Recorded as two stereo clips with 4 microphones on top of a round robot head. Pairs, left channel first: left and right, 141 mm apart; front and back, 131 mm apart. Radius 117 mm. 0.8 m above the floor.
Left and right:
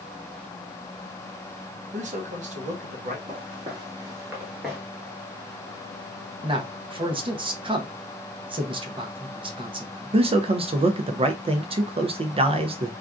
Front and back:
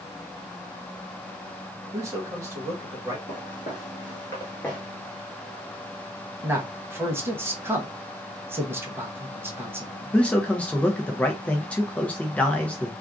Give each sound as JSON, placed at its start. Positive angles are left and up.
{"t": 1.9, "sound": "a man speaking", "azimuth_deg": -110, "distance_m": 1.2}
{"t": 3.3, "sound": "footsteps", "azimuth_deg": -50, "distance_m": 1.2}
{"t": 6.4, "sound": "a man speaking", "azimuth_deg": -115, "distance_m": 0.8}
{"t": 10.1, "sound": "a man speaking", "azimuth_deg": -75, "distance_m": 0.5}